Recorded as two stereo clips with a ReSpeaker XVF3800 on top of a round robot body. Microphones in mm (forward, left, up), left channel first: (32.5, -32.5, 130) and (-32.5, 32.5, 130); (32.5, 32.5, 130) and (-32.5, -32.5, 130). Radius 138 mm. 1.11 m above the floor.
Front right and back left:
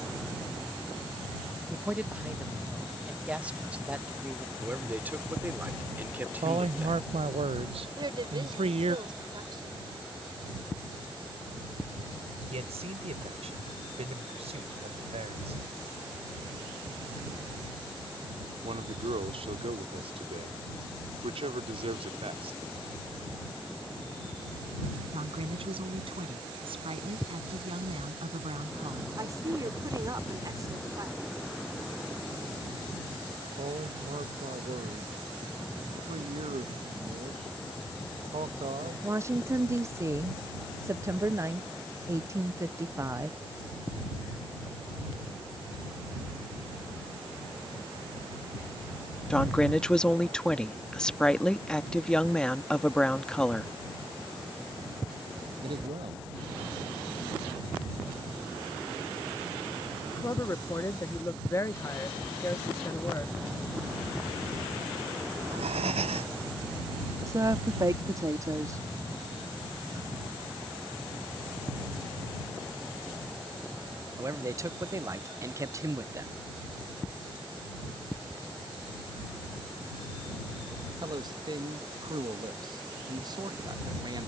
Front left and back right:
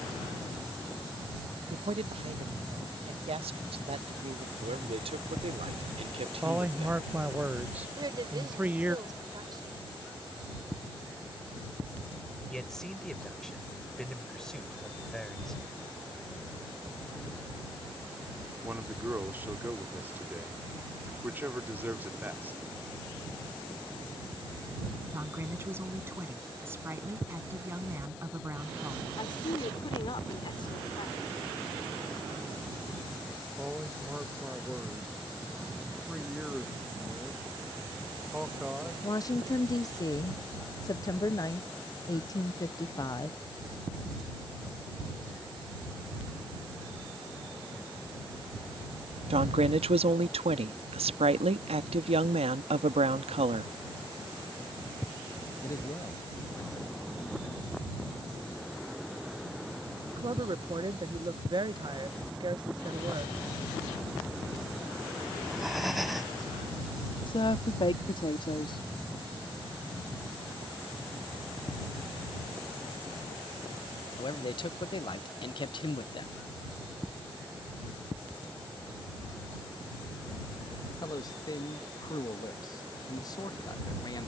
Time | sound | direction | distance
1.7 | a man speaking | 150° right | ?
4.6 | a man speaking | 150° right | ?
6.4 | a man speaking | 150° left | ?
8.0 | a woman speaking | straight behind | ?
12.5 | a man speaking | 130° left | ?
18.6 | a man speaking | 155° left | ?
25.1 | a woman speaking | 160° left | ?
29.2 | a woman speaking | 80° left | ?
33.6 | a man speaking | 140° left | ?
39.0 | a woman speaking | 80° left | ?
49.3 | a woman speaking | 125° right | ?
55.6 | a man speaking | 105° left | ?
60.2 | a woman speaking | 100° right | ?
65.3 | breathing | 135° left | ?
67.3 | a woman speaking | 80° left | ?
74.2 | a man speaking | 80° left | ?
81.0 | a man speaking | 90° left | ?